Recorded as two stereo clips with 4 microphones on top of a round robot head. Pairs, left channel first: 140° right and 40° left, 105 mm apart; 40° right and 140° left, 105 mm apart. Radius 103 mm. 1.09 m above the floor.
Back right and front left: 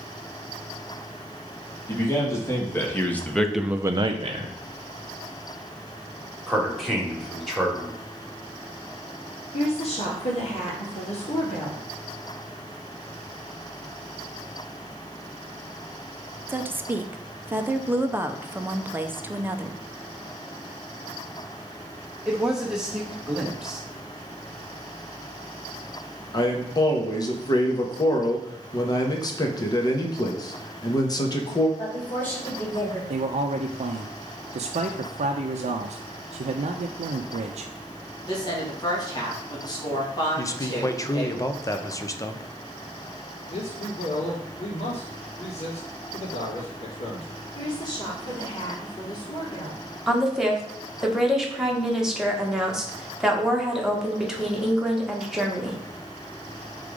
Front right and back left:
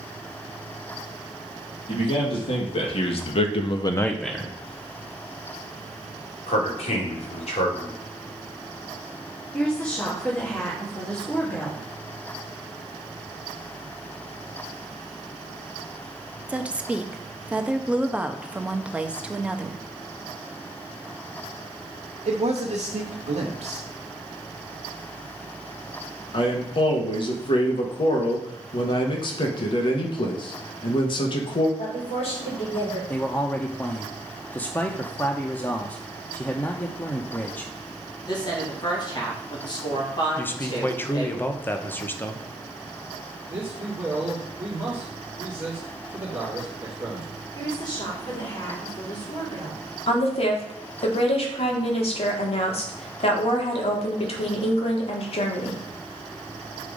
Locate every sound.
1.9 s a man speaking: 80° right, 2.5 m; by 4.5 s 65° left, 0.9 m
6.5 s a man speaking: 50° right, 2 m
9.5 s a woman speaking: 125° right, 2 m
16.5 s a woman speaking: 80° left, 0.6 m
22.2 s a man speaking: 125° left, 0.8 m
26.3 s a man speaking: 85° right, 1.1 m
31.8 s a woman speaking: 70° right, 3.5 m
33.1 s a man speaking: 30° left, 0.5 m
38.3 s a woman speaking: 90° right, 1.9 m
40.4 s a man speaking: 100° right, 0.8 m
43.5 s a man speaking: 150° right, 2 m
47.5 s a woman speaking: 90° right, 3.5 m
50.1 s a woman speaking: 45° right, 1.5 m